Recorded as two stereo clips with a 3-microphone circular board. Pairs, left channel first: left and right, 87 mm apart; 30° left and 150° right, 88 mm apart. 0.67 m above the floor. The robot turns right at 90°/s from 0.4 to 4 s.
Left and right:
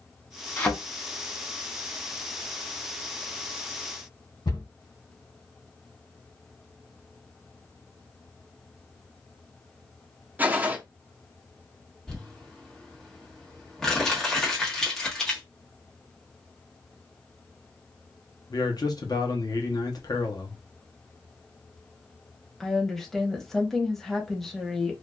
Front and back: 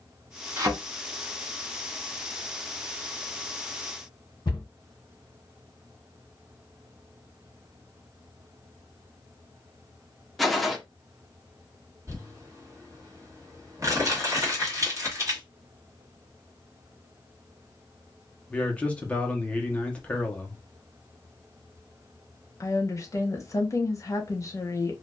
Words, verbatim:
We are just about on the eighty-ninth parallel. I understand that something has happened, Cherie.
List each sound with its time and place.
0.6 s a thud: 155° left, 1.0 m; by 0.7 s 170° left, 1.0 m
4.5 s a cupboard door: 70° left, 2 m
10.4 s a gunshot: 60° right, 0.6 m
12.1 s crumpling: 170° left, 1.2 m
18.5 s a man speaking: 100° left, 0.8 m
22.6 s a woman speaking: 10° left, 0.8 m